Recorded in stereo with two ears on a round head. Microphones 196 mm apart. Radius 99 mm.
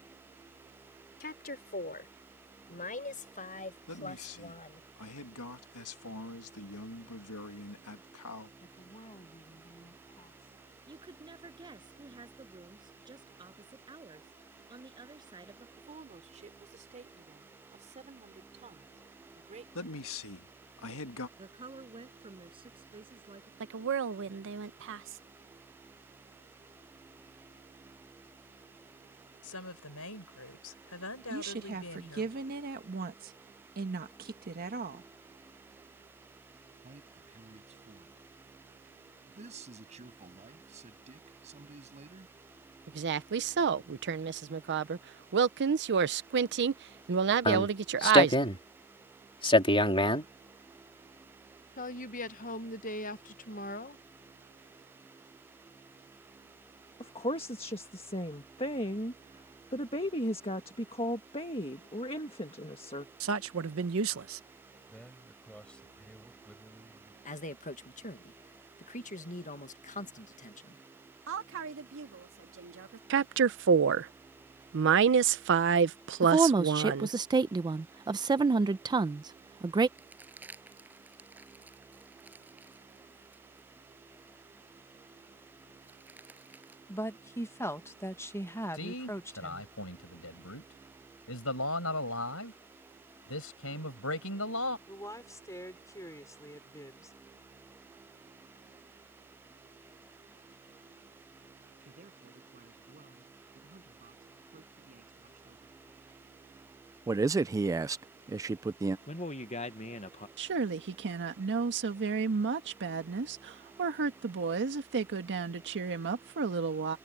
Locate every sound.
1.2 s a woman speaking: 45° left (ahead or behind); by 4.9 s 35° left (ahead or behind)
3.9 s a man speaking: 80° left
8.6 s a woman speaking: 25° left (ahead or behind)
10.9 s a woman speaking: 20° right (ahead or behind)
15.8 s a woman speaking: 35° right (ahead or behind)
19.8 s a man speaking: 70° left (ahead or behind)
21.4 s a woman speaking: 25° right (ahead or behind)
23.6 s a woman speaking: 65° right (ahead or behind)
29.4 s a woman speaking: 80° left
31.3 s a woman speaking: 40° right (ahead or behind)
36.8 s a man speaking: 35° right (ahead or behind)
42.9 s a woman speaking: 55° right (ahead or behind)
47.5 s a man speaking: 25° left (ahead or behind)
51.8 s a woman speaking: 35° left (ahead or behind)
57.0 s a woman speaking: 25° left (ahead or behind)
63.2 s a man speaking: 65° right (ahead or behind)
64.9 s a man speaking: 5° left (ahead or behind)
67.2 s a man speaking: 35° left (ahead or behind)
71.3 s a woman speaking: 65° right (ahead or behind)
73.1 s a woman speaking: 55° right (ahead or behind)
76.2 s a woman speaking: 20° right (ahead or behind)
80.0 s crumpling: 10° right (ahead or behind)
86.9 s a woman speaking: 10° left (ahead or behind)
88.7 s a man speaking: 65° left (ahead or behind)
94.9 s a woman speaking: 15° left (ahead or behind)
101.8 s a man speaking: 40° right (ahead or behind)
107.1 s a man speaking: 15° right (ahead or behind)
109.1 s a man speaking: 30° left (ahead or behind)
110.4 s a woman speaking: 60° right (ahead or behind)